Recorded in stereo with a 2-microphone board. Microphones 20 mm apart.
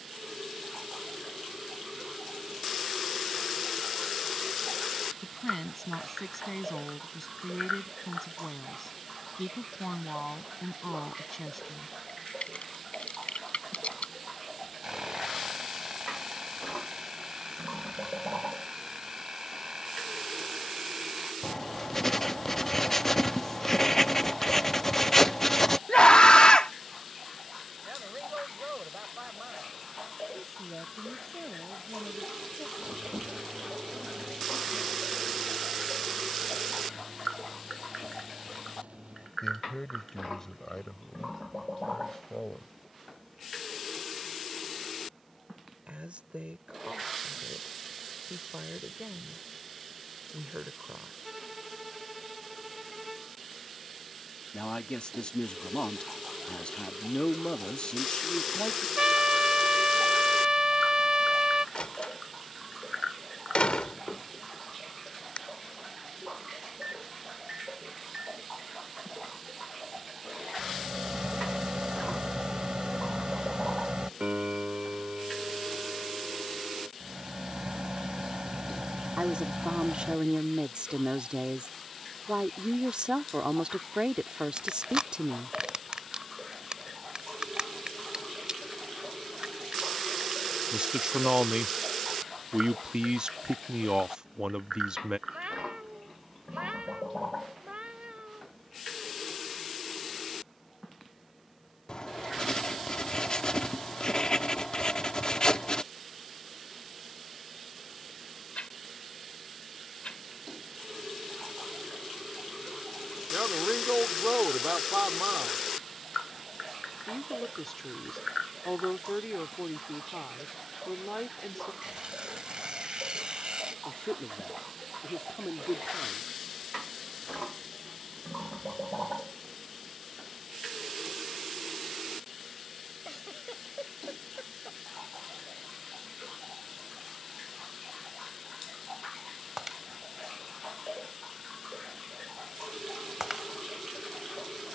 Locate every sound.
5.2 s a woman speaking: 10° left (ahead or behind)
12.1 s a crack: 65° left (ahead or behind)
14.8 s sawing: 30° right (ahead or behind)
21.4 s writing: 15° left (ahead or behind)
25.9 s a scream: 45° left (ahead or behind)
27.9 s a man speaking: 30° right (ahead or behind)
30.3 s a woman speaking: 15° left (ahead or behind)
32.8 s a squeak: 85° right
39.4 s a man speaking: 20° left (ahead or behind)
45.9 s a woman speaking: 75° right (ahead or behind)
51.2 s a violin: 5° right (ahead or behind)
54.5 s a man speaking: 45° left (ahead or behind)
59.0 s a trumpet: 45° right (ahead or behind)
61.8 s a door slam: 60° left (ahead or behind)
66.8 s a microwave: 45° right (ahead or behind)
70.6 s a rattle: 40° right (ahead or behind)
74.2 s a piano: 65° right (ahead or behind)
77.0 s a rattle: 50° right (ahead or behind)
79.2 s a woman speaking: 50° right (ahead or behind)
84.6 s crushing: 40° right (ahead or behind)
90.7 s a man speaking: 40° right (ahead or behind)
95.3 s a cat meowing: 60° right (ahead or behind)
101.9 s writing: 40° left (ahead or behind)
108.5 s a whoosh: 75° left (ahead or behind)
113.3 s a man speaking: 50° right (ahead or behind)
117.1 s a woman speaking: 10° left (ahead or behind)
121.8 s tearing paper: 45° right (ahead or behind)
123.8 s a man speaking: 60° left (ahead or behind)
133.1 s a giggle: 5° left (ahead or behind)
139.6 s breaking glass: 15° right (ahead or behind)